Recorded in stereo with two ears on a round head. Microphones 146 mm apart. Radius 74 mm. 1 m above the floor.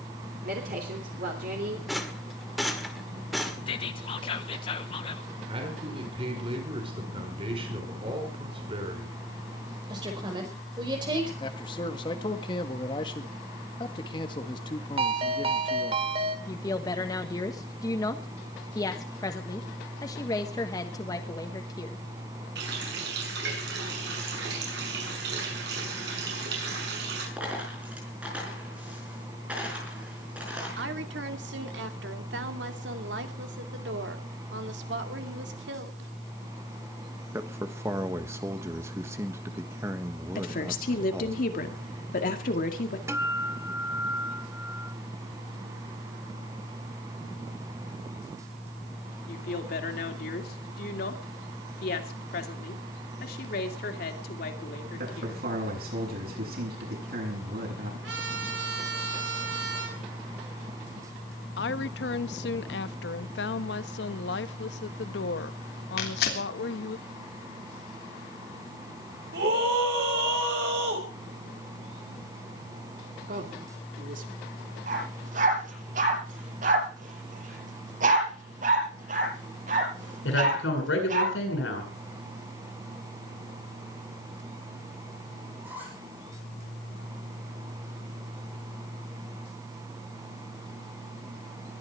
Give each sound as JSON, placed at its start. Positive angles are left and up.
{"t": 0.4, "sound": "a woman speaking", "side_deg": -60, "distance_m": 3.0}
{"t": 1.9, "sound": "a rattle", "side_deg": 0, "distance_m": 1.8}
{"t": 3.7, "sound": "whispering", "side_deg": 30, "distance_m": 0.8}
{"t": 5.5, "sound": "a man speaking", "side_deg": -35, "distance_m": 4.5}
{"t": 9.9, "sound": "a woman speaking", "side_deg": -25, "distance_m": 5.5}
{"t": 11.4, "sound": "a man speaking", "side_deg": 25, "distance_m": 1.7}
{"t": 15.0, "sound": "a ringtone", "side_deg": -35, "distance_m": 1.6}
{"t": 16.5, "sound": "a woman speaking", "side_deg": 25, "distance_m": 1.2}
{"t": 22.6, "sound": "a running tap", "side_deg": -80, "distance_m": 6.5}
{"t": 27.4, "sound": "a dropped coin", "side_deg": -10, "distance_m": 5.0}
{"t": 30.8, "sound": "a woman speaking", "side_deg": -75, "distance_m": 2.5}
{"t": 37.3, "sound": "a man speaking", "side_deg": -15, "distance_m": 1.4}
{"t": 40.4, "sound": "a woman speaking", "side_deg": 50, "distance_m": 2.0}
{"t": 43.1, "sound": "a guitar", "side_deg": -15, "distance_m": 0.9}
{"t": 49.3, "sound": "a woman speaking", "side_deg": 65, "distance_m": 3.0}
{"t": 55.0, "sound": "a man speaking", "side_deg": -65, "distance_m": 9.0}
{"t": 58.0, "sound": "a trumpet", "side_deg": -80, "distance_m": 8.5}
{"t": 61.6, "sound": "a woman speaking", "side_deg": 80, "distance_m": 0.9}
{"t": 66.0, "sound": "tearing paper", "side_deg": 65, "distance_m": 3.5}
{"t": 69.3, "sound": "a scream", "side_deg": -85, "distance_m": 5.5}
{"t": 73.3, "sound": "a man speaking", "side_deg": -55, "distance_m": 2.5}
{"t": 74.9, "sound": "a dog barking", "side_deg": -50, "distance_m": 9.5}
{"t": 80.2, "sound": "a woman speaking", "side_deg": 75, "distance_m": 8.5}
{"t": 85.6, "sound": "a squeak", "side_deg": -10, "distance_m": 6.0}